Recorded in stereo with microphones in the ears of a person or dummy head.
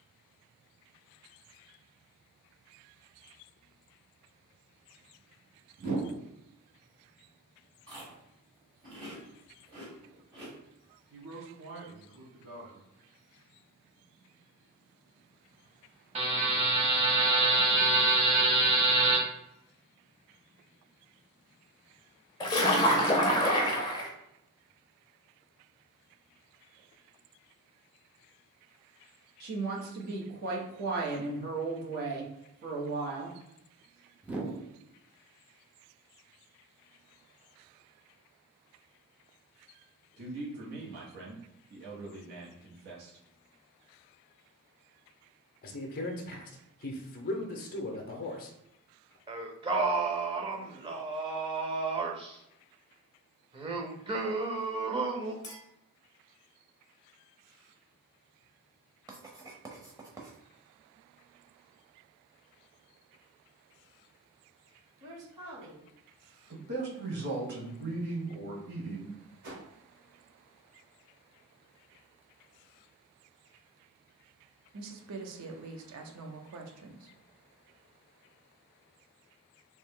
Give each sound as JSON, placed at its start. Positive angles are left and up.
{"t": 5.8, "sound": "a whoosh", "side_deg": -50, "distance_m": 1.1}
{"t": 7.9, "sound": "chewing", "side_deg": -25, "distance_m": 1.6}
{"t": 11.1, "sound": "a man speaking", "side_deg": -85, "distance_m": 1.1}
{"t": 16.1, "sound": "a buzzer", "side_deg": -30, "distance_m": 1.0}
{"t": 22.4, "sound": "a splash", "side_deg": 20, "distance_m": 0.7}
{"t": 29.4, "sound": "a woman speaking", "side_deg": -50, "distance_m": 1.2}
{"t": 34.2, "sound": "a whoosh", "side_deg": -5, "distance_m": 0.6}
{"t": 40.2, "sound": "a man speaking", "side_deg": -55, "distance_m": 1.3}
{"t": 45.6, "sound": "a man speaking", "side_deg": 45, "distance_m": 0.5}
{"t": 49.3, "sound": "singing", "side_deg": -25, "distance_m": 0.5}
{"t": 55.4, "sound": "a clink", "side_deg": 20, "distance_m": 0.9}
{"t": 59.1, "sound": "writing", "side_deg": -15, "distance_m": 0.5}
{"t": 65.0, "sound": "a woman speaking", "side_deg": -60, "distance_m": 1.9}
{"t": 66.5, "sound": "a man speaking", "side_deg": -50, "distance_m": 1.2}
{"t": 69.4, "sound": "a whoosh", "side_deg": -55, "distance_m": 1.1}
{"t": 74.7, "sound": "a woman speaking", "side_deg": -85, "distance_m": 0.7}